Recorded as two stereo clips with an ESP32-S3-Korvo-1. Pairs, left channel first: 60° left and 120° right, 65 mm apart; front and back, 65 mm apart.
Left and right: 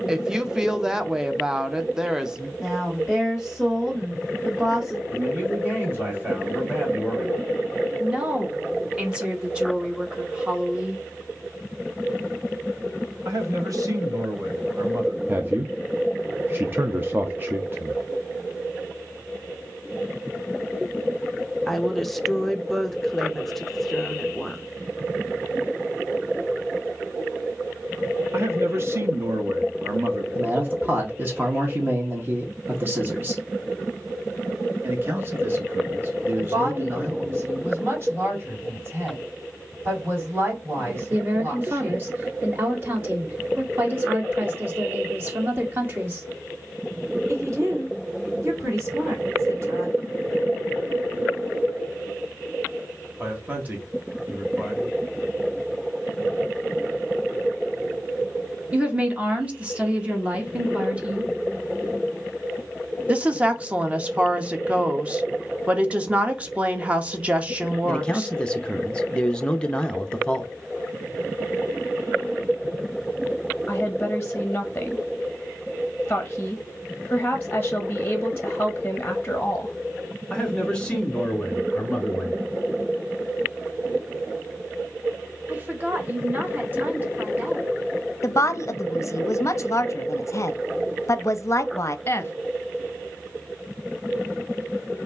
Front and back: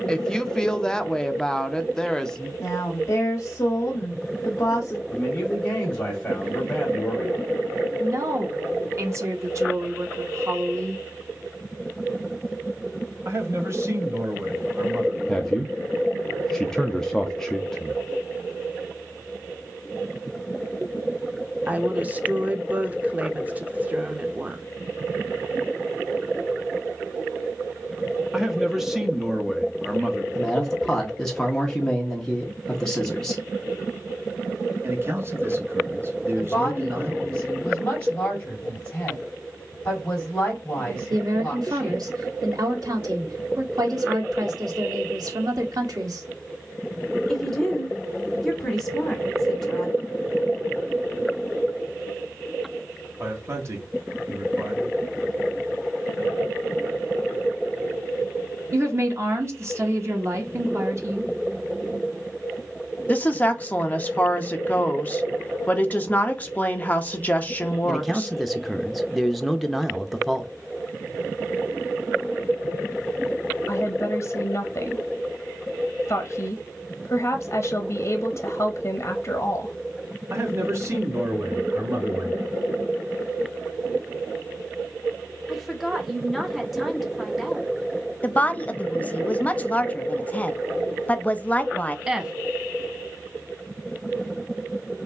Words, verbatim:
If you feel that way about it, there is... Now, they're sold, the boss... Many of the gangs I found were badly organized. No, answered the jewelry worker hollowly. I have never seen Norway, our mother. Have you? She turned her soft cheek to me. I will destroy both claimants to the throne at once. I have never seen Norway, our mother. The man of the pot is far more humane than he of the scissors. In accounts of this occurrence, there is no denial. It was much larger than its head, but was likewise... The American farmers in our county were quite as hard-pressed as their neighbors from other countries. If you do, you're pretty smart, said Trot. I have plenty, he replied. You have made arms the study of your life, inquired he. This is excellent as far as it goes, but it does not explain how suggestion works. In accounts of this occurrence, there is no denial of the fault. I had better say nothing, thought he. Perhaps I shall be able to help him after all. I have never seen Norway, our motherland. I forgot you've not had time to find out. The body of the Woozy was much larger than its head, but was likewise... F.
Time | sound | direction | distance
0.1 | a woman speaking | 55° right | 0.5 m
2.6 | a woman speaking | 40° right | 1.1 m
5.1 | a man speaking | 70° right | 2.5 m
8.0 | a woman speaking | 170° left | 1.3 m
13.2 | a man speaking | 140° right | 1.6 m
15.3 | a man speaking | 80° right | 0.5 m
21.7 | a woman speaking | 140° left | 0.7 m
28.3 | a man speaking | 95° right | 1.0 m
30.4 | a man speaking | 80° right | 1.1 m
34.8 | a man speaking | 155° right | 1.3 m
36.4 | a woman speaking | 65° right | 3 m
41.1 | a woman speaking | 175° right | 1.7 m
47.3 | a woman speaking | 85° right | 2 m
53.2 | a man speaking | 170° right | 1.3 m
58.7 | a woman speaking | straight behind | 1.3 m
63.1 | a woman speaking | 55° right | 0.8 m
67.9 | a man speaking | 85° left | 0.5 m
73.7 | a woman speaking | 5° left | 0.7 m
80.3 | a man speaking | 135° left | 1.8 m
85.5 | a woman speaking | 90° right | 1.1 m
88.2 | a woman speaking | 55° left | 0.6 m
92.1 | a woman speaking | 100° left | 0.8 m